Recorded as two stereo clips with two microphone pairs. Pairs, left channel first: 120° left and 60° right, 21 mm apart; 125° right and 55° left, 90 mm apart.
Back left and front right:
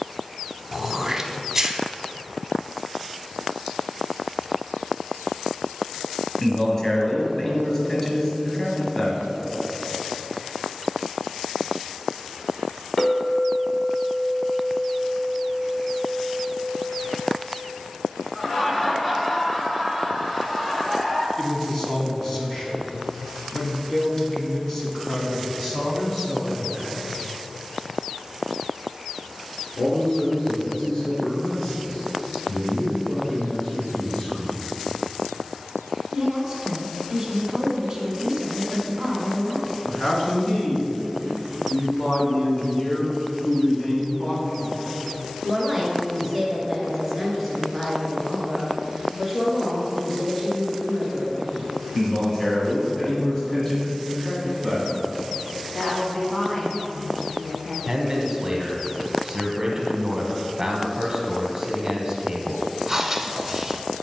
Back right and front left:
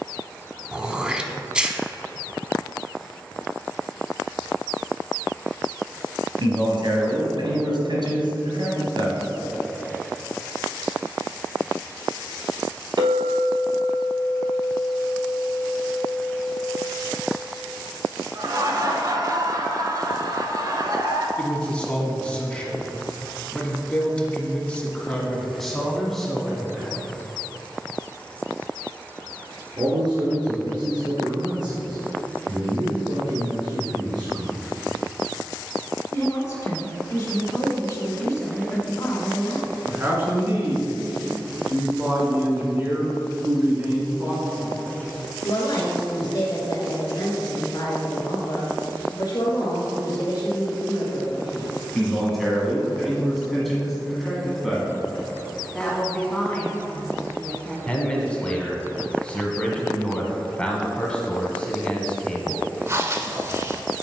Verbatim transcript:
Involuntarily, let your nose pinches and try this time. It was the solemn desertion when he failed to convince the crowd of his sovereign self-independence. All the servants of Bessie Silver Princess, you immediately brought your master to the screen. Master, we should have told him she was recently put upon the water. Perhaps indeed. You replied the engineer who remained thoughtful. More likely you stated that it was meant to signify with the opera, which will alone be sufficiently deliberately. Involuntarily, let your nose pinches and try this time. That will be fine. Ten minutes later, Sir Bridget North found the First Lord sitting at his table.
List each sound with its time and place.
0.7 s throat clearing: 5° right, 0.7 m
6.4 s a man speaking: 55° left, 2.5 m
13.0 s a clink: 60° left, 2 m
18.4 s laughter: 55° left, 1.6 m
21.4 s a man speaking: 170° left, 1.5 m
25.5 s a man speaking: 160° left, 1.6 m
29.8 s a man speaking: 75° left, 2 m
36.1 s a woman speaking: 125° right, 1.7 m
39.9 s a man speaking: 110° left, 2 m
45.4 s a woman speaking: 150° right, 2 m
52.0 s a man speaking: 150° left, 1.6 m
55.7 s a woman speaking: 170° left, 1.3 m
57.9 s a man speaking: 65° right, 1.4 m
62.9 s breathing: 10° left, 0.8 m